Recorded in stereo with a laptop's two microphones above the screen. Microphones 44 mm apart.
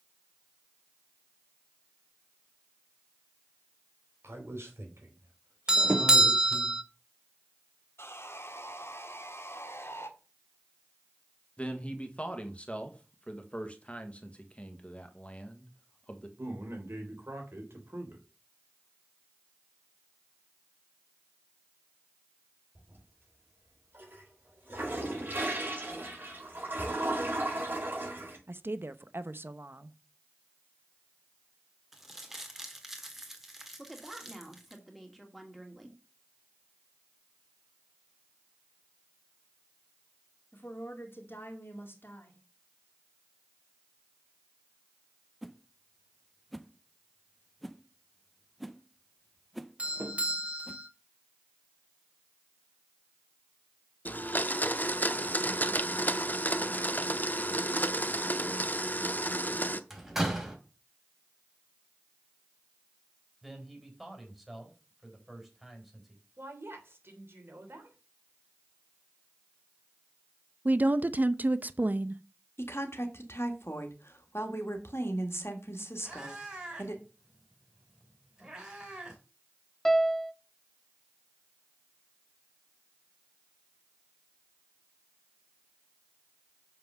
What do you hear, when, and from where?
4.2 s a man speaking: 75° right (ahead or behind), 4 m
5.7 s a doorbell: 15° right (ahead or behind), 0.8 m
8.0 s sawing: 70° left (ahead or behind), 1.4 m
11.6 s a man speaking: 30° left (ahead or behind), 1.3 m
16.4 s a man speaking: 65° right (ahead or behind), 3.5 m
22.8 s a toilet flushing: 50° right (ahead or behind), 4.5 m
28.5 s a woman speaking: 60° right (ahead or behind), 0.8 m
31.9 s crumpling: 5° right (ahead or behind), 1.4 m
33.8 s a woman speaking: centre (ahead or behind), 1.9 m
40.5 s a woman speaking: 55° left (ahead or behind), 2.5 m
45.4 s a whoosh: centre (ahead or behind), 0.5 m
49.8 s a doorbell: 25° right (ahead or behind), 1.3 m
54.0 s a blender: 40° left (ahead or behind), 0.7 m
59.9 s a door slam: 10° right (ahead or behind), 4 m
63.4 s a man speaking: centre (ahead or behind), 4 m
66.4 s a woman speaking: 60° right (ahead or behind), 3.5 m
70.7 s a woman speaking: 40° right (ahead or behind), 0.6 m
72.6 s a woman speaking: 70° left (ahead or behind), 1.7 m
76.0 s a cat meowing: 15° right (ahead or behind), 5.5 m
79.8 s a piano: 10° left (ahead or behind), 0.7 m